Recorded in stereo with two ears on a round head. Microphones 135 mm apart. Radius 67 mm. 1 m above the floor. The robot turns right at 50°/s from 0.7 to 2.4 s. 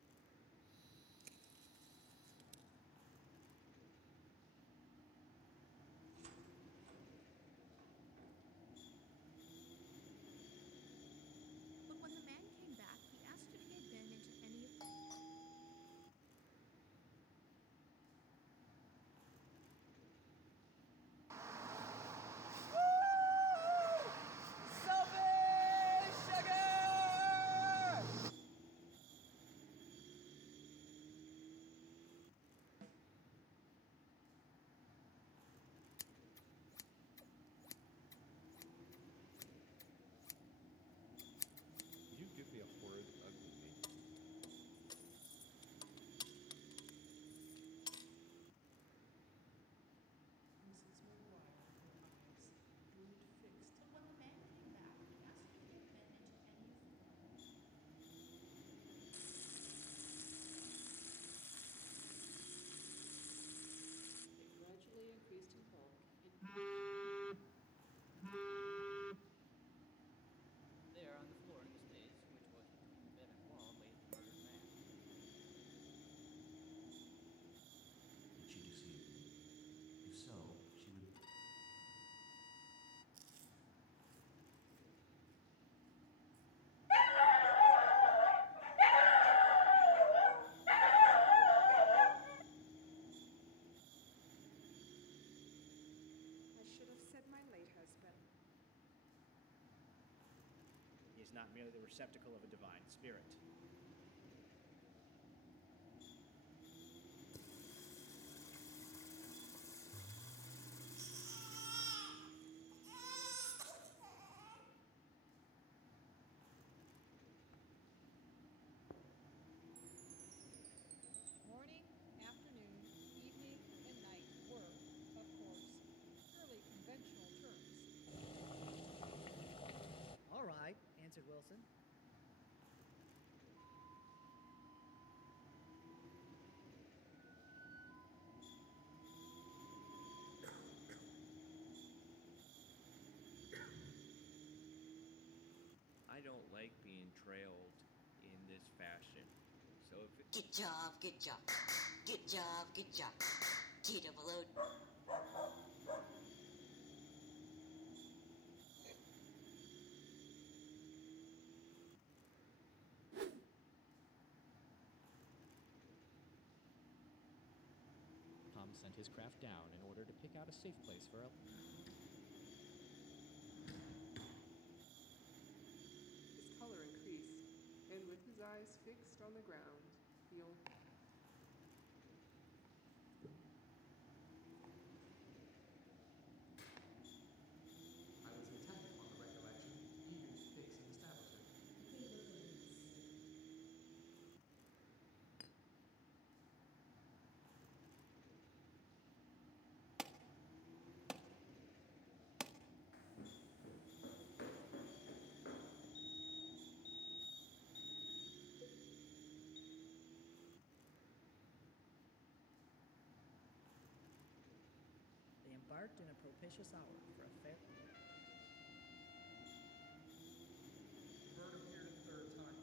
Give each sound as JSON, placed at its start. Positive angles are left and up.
{"t": 1.2, "sound": "a bird", "side_deg": -65, "distance_m": 3.5}
{"t": 6.0, "sound": "a cupboard door", "side_deg": -45, "distance_m": 3.5}
{"t": 11.9, "sound": "a woman speaking", "side_deg": -65, "distance_m": 1.2}
{"t": 14.8, "sound": "a doorbell", "side_deg": 25, "distance_m": 1.1}
{"t": 21.3, "sound": "a shout", "side_deg": -20, "distance_m": 0.9}
{"t": 32.8, "sound": "a snare drum", "side_deg": -50, "distance_m": 1.0}
{"t": 36.0, "sound": "scissors", "side_deg": 20, "distance_m": 0.5}
{"t": 42.1, "sound": "a man speaking", "side_deg": -50, "distance_m": 1.2}
{"t": 43.8, "sound": "keys jangling", "side_deg": 30, "distance_m": 1.4}
{"t": 50.6, "sound": "a woman speaking", "side_deg": -50, "distance_m": 5.0}
{"t": 53.8, "sound": "a woman speaking", "side_deg": -50, "distance_m": 7.5}
{"t": 59.1, "sound": "frying", "side_deg": 15, "distance_m": 0.6}
{"t": 64.4, "sound": "a woman speaking", "side_deg": 40, "distance_m": 4.0}
{"t": 66.4, "sound": "a phone buzzing", "side_deg": 5, "distance_m": 0.6}
{"t": 70.9, "sound": "a man speaking", "side_deg": -5, "distance_m": 2.0}
{"t": 74.1, "sound": "a clink", "side_deg": -65, "distance_m": 0.6}
{"t": 78.4, "sound": "a man speaking", "side_deg": 0, "distance_m": 6.5}
{"t": 81.2, "sound": "a violin", "side_deg": 30, "distance_m": 0.5}
{"t": 83.1, "sound": "chewing", "side_deg": -65, "distance_m": 5.0}
{"t": 86.9, "sound": "a dog barking", "side_deg": 40, "distance_m": 0.6}
{"t": 96.5, "sound": "a woman speaking", "side_deg": -65, "distance_m": 2.5}
{"t": 101.2, "sound": "a man speaking", "side_deg": -50, "distance_m": 1.6}
{"t": 107.3, "sound": "singing", "side_deg": 20, "distance_m": 2.5}
{"t": 111.0, "sound": "a baby crying", "side_deg": -20, "distance_m": 6.0}
{"t": 117.5, "sound": "writing", "side_deg": 85, "distance_m": 2.5}
{"t": 119.8, "sound": "a chime", "side_deg": -85, "distance_m": 4.0}
{"t": 121.4, "sound": "a woman speaking", "side_deg": -40, "distance_m": 1.4}
{"t": 128.1, "sound": "boiling", "side_deg": 35, "distance_m": 1.1}
{"t": 130.3, "sound": "a man speaking", "side_deg": 55, "distance_m": 0.9}
{"t": 133.6, "sound": "a flute", "side_deg": -25, "distance_m": 2.5}
{"t": 140.4, "sound": "a cough", "side_deg": -75, "distance_m": 3.0}
{"t": 146.1, "sound": "a man speaking", "side_deg": 55, "distance_m": 1.0}
{"t": 150.3, "sound": "singing", "side_deg": 25, "distance_m": 0.7}
{"t": 154.6, "sound": "a dog barking", "side_deg": 35, "distance_m": 2.0}
{"t": 158.8, "sound": "writing", "side_deg": -75, "distance_m": 2.5}
{"t": 163.1, "sound": "a whoosh", "side_deg": -75, "distance_m": 0.5}
{"t": 168.5, "sound": "a man speaking", "side_deg": 35, "distance_m": 0.6}
{"t": 171.4, "sound": "a drawer", "side_deg": 70, "distance_m": 7.5}
{"t": 176.4, "sound": "a woman speaking", "side_deg": 20, "distance_m": 2.5}
{"t": 180.7, "sound": "chopping", "side_deg": -20, "distance_m": 3.0}
{"t": 186.6, "sound": "a gunshot", "side_deg": 80, "distance_m": 5.0}
{"t": 188.2, "sound": "a man speaking", "side_deg": 25, "distance_m": 9.5}
{"t": 191.8, "sound": "a woman speaking", "side_deg": 40, "distance_m": 6.0}
{"t": 195.4, "sound": "a clink", "side_deg": 50, "distance_m": 0.5}
{"t": 200.0, "sound": "an alarm", "side_deg": -5, "distance_m": 1.6}
{"t": 202.9, "sound": "footsteps", "side_deg": 75, "distance_m": 3.5}
{"t": 205.9, "sound": "a fire alarm", "side_deg": 45, "distance_m": 6.0}
{"t": 208.6, "sound": "a cowbell", "side_deg": 30, "distance_m": 3.5}
{"t": 215.4, "sound": "a man speaking", "side_deg": 60, "distance_m": 1.6}
{"t": 217.7, "sound": "a trumpet", "side_deg": 70, "distance_m": 3.0}
{"t": 221.2, "sound": "a man speaking", "side_deg": -85, "distance_m": 7.5}